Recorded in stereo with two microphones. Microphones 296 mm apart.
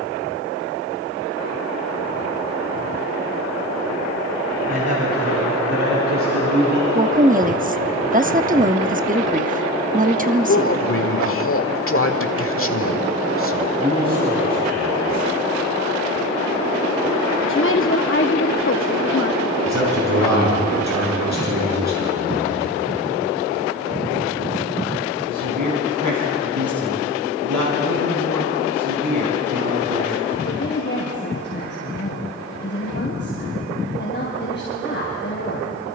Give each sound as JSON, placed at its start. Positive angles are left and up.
{"t": 4.7, "sound": "a man speaking", "side_deg": -55, "distance_m": 4.5}
{"t": 7.0, "sound": "a woman speaking", "side_deg": -30, "distance_m": 0.7}
{"t": 10.5, "sound": "a man speaking", "side_deg": 45, "distance_m": 1.6}
{"t": 13.8, "sound": "a man speaking", "side_deg": -30, "distance_m": 6.0}
{"t": 17.4, "sound": "a woman speaking", "side_deg": 45, "distance_m": 0.7}
{"t": 19.6, "sound": "a man speaking", "side_deg": -65, "distance_m": 7.5}
{"t": 25.3, "sound": "a man speaking", "side_deg": -80, "distance_m": 5.5}
{"t": 30.4, "sound": "a woman speaking", "side_deg": 40, "distance_m": 3.5}